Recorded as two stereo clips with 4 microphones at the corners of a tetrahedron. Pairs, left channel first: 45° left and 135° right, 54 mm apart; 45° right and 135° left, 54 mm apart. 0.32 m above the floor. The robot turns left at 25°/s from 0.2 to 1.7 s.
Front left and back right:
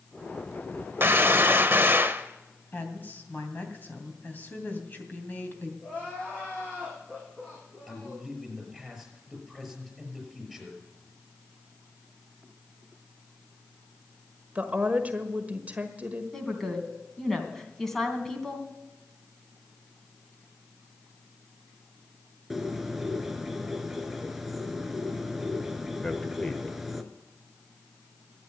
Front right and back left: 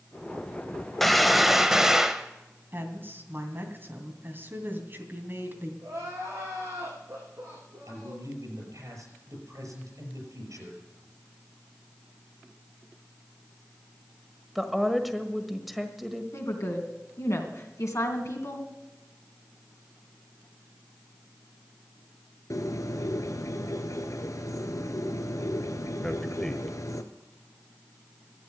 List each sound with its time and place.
1.0 s a gunshot: 135° right, 0.8 m; by 2.6 s 150° right, 0.8 m
2.7 s a woman speaking: 95° left, 3 m
5.8 s crying: 110° left, 7.5 m
7.9 s a man speaking: 130° left, 6 m
14.6 s a woman speaking: 140° right, 1.3 m
16.3 s a woman speaking: 40° right, 2.5 m
22.5 s a bird: 50° right, 1.1 m
26.0 s a man speaking: 5° right, 1.0 m